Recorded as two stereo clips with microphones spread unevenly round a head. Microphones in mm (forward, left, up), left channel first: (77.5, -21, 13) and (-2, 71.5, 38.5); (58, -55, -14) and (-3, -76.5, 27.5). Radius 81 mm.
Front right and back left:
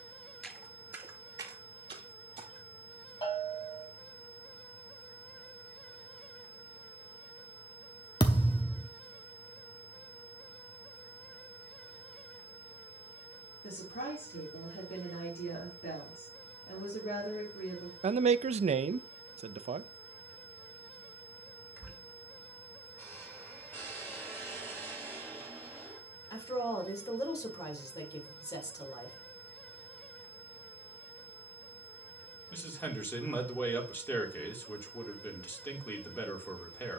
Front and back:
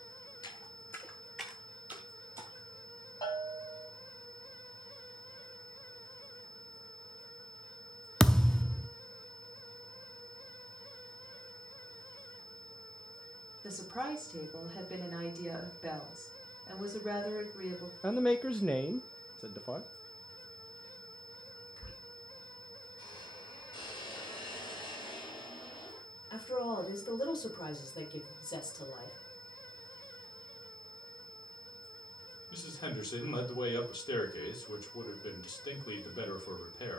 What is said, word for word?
The surprise table had been an idea of Belle's, and was a rather agreeable... And the maker's name, said Defar. After all, it is the little surprises that give zest to life. Missus Henderson led the way up a staircase, which would have been distinctly the better for repair.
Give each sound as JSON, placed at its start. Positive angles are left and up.
{"t": 0.4, "sound": "footsteps", "azimuth_deg": 60, "distance_m": 1.1}
{"t": 3.2, "sound": "a bell", "azimuth_deg": 0, "distance_m": 6.5}
{"t": 8.2, "sound": "a thud", "azimuth_deg": -110, "distance_m": 0.6}
{"t": 13.6, "sound": "a woman speaking", "azimuth_deg": -65, "distance_m": 3.0}
{"t": 18.0, "sound": "a man speaking", "azimuth_deg": 95, "distance_m": 0.7}
{"t": 21.8, "sound": "a squeak", "azimuth_deg": 25, "distance_m": 4.0}
{"t": 26.3, "sound": "a woman speaking", "azimuth_deg": 10, "distance_m": 3.5}
{"t": 32.5, "sound": "a man speaking", "azimuth_deg": 25, "distance_m": 3.0}